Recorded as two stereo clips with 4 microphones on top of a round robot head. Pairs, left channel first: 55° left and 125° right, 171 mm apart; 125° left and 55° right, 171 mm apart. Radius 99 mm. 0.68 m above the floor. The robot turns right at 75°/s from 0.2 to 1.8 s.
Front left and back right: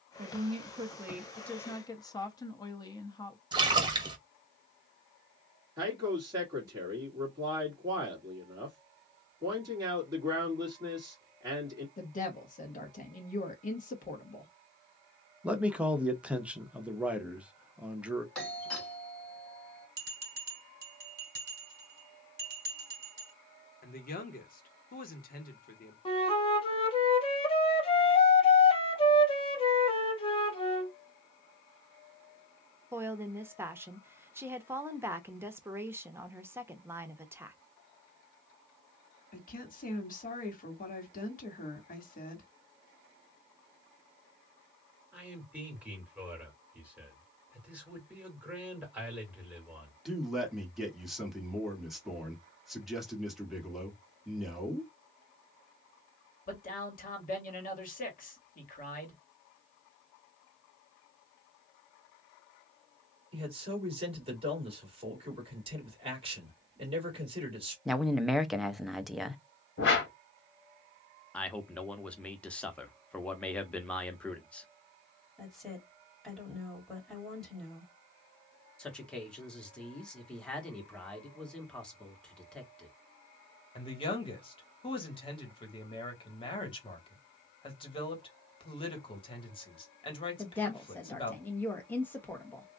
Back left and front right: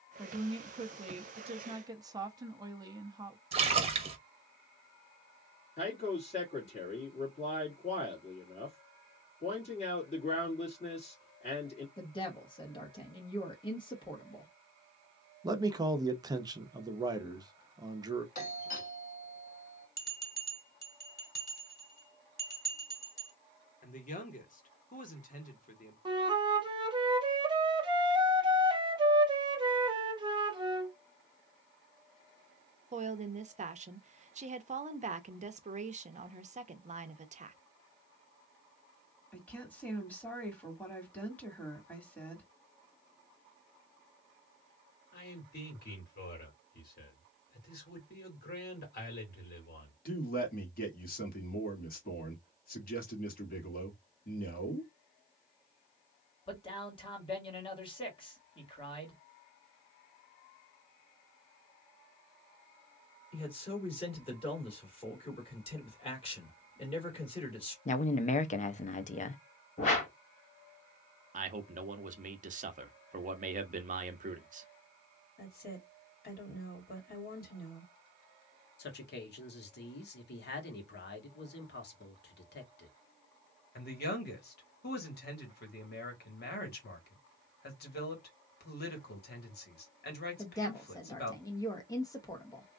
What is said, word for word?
Cooking it quickly, it does not get soft and oily in hot. Tycho's secretary replied quietly enough, pointing out the groundlessness and... In- the devil, said D'Artagnan, you are insupportable. Let me call the attention of the writers on jury. And the youngest, who was intended for the... Foiled in this fashion, she had fallen back in desperation on her second line of attack. I can't say I'm sorry for what I've done to her, I said. I am thinking, Flora, he said, that this would be a grand island to live on. Do let me get you something more, Miss Thorne, suggested Mister Bigelow. No? Put down Tom Benyon another six, he cried. He had so resented the dullness of folk who were content with action and never considered it. Now when an American has an idea... I hope no one was made to suffer for what may have been my imprudence. That's it. I don't know, but I want to know. Such occasions as these, if he had any pride, it was impossible to detect it. And the youngest, who was intended for the American marriage market, has developed political tendencies and writes the devil, said D'Artagnan, about... you are insupportable.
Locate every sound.
0.2 s a woman speaking: 120° right, 0.8 m; by 3.4 s straight ahead, 0.8 m
3.5 s a splash: 80° right, 1.0 m
5.8 s a man speaking: 165° left, 2.0 m
12.0 s a woman speaking: 75° left, 1.0 m
15.4 s a man speaking: 55° right, 0.8 m
18.4 s a doorbell: 140° left, 2.5 m
20.0 s a bell: 165° right, 2 m
23.8 s a man speaking: 85° left, 1.2 m
26.1 s a flute: 5° left, 0.9 m
32.9 s a woman speaking: 55° right, 0.8 m
39.3 s a woman speaking: 45° left, 1.7 m
45.1 s a man speaking: 150° left, 2.5 m
50.0 s a man speaking: 145° left, 1.7 m
56.5 s a man speaking: 70° left, 1.6 m
63.3 s a man speaking: straight behind, 2 m
67.8 s a man speaking: 145° left, 0.6 m
69.8 s a whoosh: 75° left, 1.4 m
71.3 s a man speaking: 25° right, 0.9 m
75.4 s a woman speaking: 140° left, 2 m
78.8 s a man speaking: 140° left, 1.4 m
83.8 s a man speaking: 110° left, 1.5 m
90.4 s a woman speaking: 110° left, 1.0 m